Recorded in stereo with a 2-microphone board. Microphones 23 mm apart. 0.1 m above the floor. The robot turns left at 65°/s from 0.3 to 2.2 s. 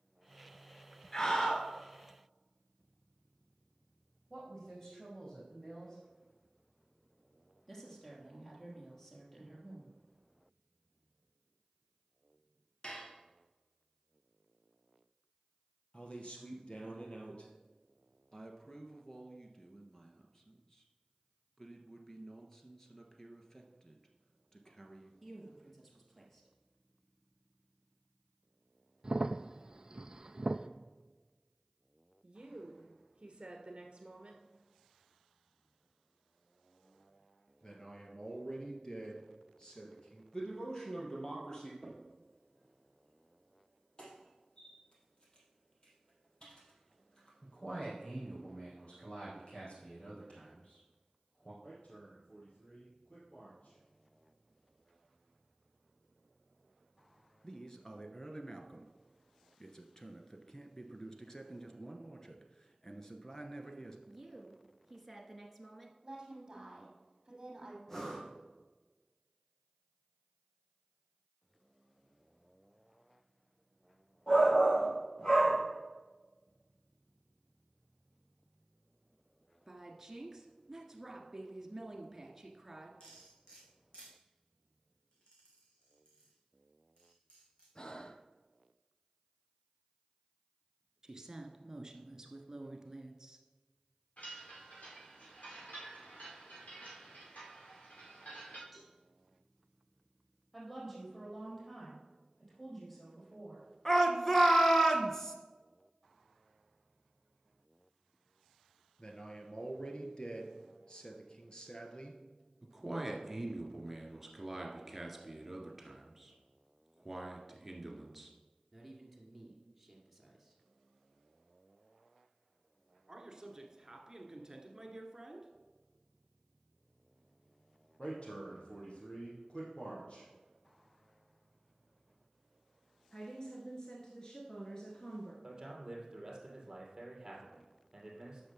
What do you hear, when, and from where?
1.1 s a scream: 25° left (ahead or behind), 1.5 m; by 1.6 s 30° left (ahead or behind), 1.5 m
4.3 s a woman speaking: 30° left (ahead or behind), 4.5 m
7.7 s a woman speaking: 20° left (ahead or behind), 3 m
12.8 s dishes clattering: 40° left (ahead or behind), 1.7 m
15.9 s a man speaking: 50° left (ahead or behind), 2 m
18.3 s a man speaking: 25° left (ahead or behind), 1.4 m
25.2 s a man speaking: 10° left (ahead or behind), 2.5 m
29.0 s a crack: 30° right (ahead or behind), 0.5 m
32.2 s a woman speaking: 30° right (ahead or behind), 1.5 m
37.6 s a man speaking: 35° left (ahead or behind), 2.5 m
40.3 s a man speaking: 25° left (ahead or behind), 3 m
41.8 s a crack: 40° left (ahead or behind), 4 m
47.4 s a man speaking: 55° left (ahead or behind), 5 m
51.6 s a man speaking: 65° left (ahead or behind), 4 m
57.4 s a man speaking: 25° left (ahead or behind), 1.1 m
64.1 s a woman speaking: 5° left (ahead or behind), 1.5 m
66.0 s a woman speaking: 25° right (ahead or behind), 3 m
67.9 s breathing: 15° left (ahead or behind), 2.0 m
74.3 s a shout: 45° left (ahead or behind), 3 m
79.7 s a woman speaking: 10° right (ahead or behind), 1.4 m
83.0 s cutlery clinking: 50° left (ahead or behind), 4.5 m
87.8 s breathing: 35° left (ahead or behind), 0.6 m
91.0 s a woman speaking: 20° right (ahead or behind), 1.1 m
94.2 s a chime: 80° left, 5 m
98.7 s a cowbell: 10° left (ahead or behind), 4 m
100.5 s a woman speaking: 10° left (ahead or behind), 4 m
103.8 s a shout: 20° left (ahead or behind), 1.1 m
109.0 s a man speaking: 40° left (ahead or behind), 1.7 m
112.6 s a man speaking: 5° right (ahead or behind), 1.6 m
118.7 s a man speaking: 5° left (ahead or behind), 2 m
123.1 s a man speaking: 20° right (ahead or behind), 1.4 m
128.0 s a man speaking: 50° left (ahead or behind), 3.5 m
133.1 s a woman speaking: 35° left (ahead or behind), 1.6 m
135.4 s a man speaking: 20° right (ahead or behind), 2.5 m